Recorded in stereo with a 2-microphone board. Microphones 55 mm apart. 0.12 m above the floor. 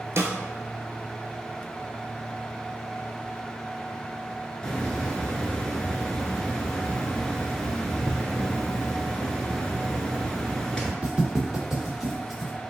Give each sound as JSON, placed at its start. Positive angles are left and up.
{"t": 0.2, "sound": "a snare drum", "side_deg": -55, "distance_m": 0.6}
{"t": 4.6, "sound": "a hiss", "side_deg": 20, "distance_m": 0.8}
{"t": 11.0, "sound": "footsteps", "side_deg": -25, "distance_m": 1.1}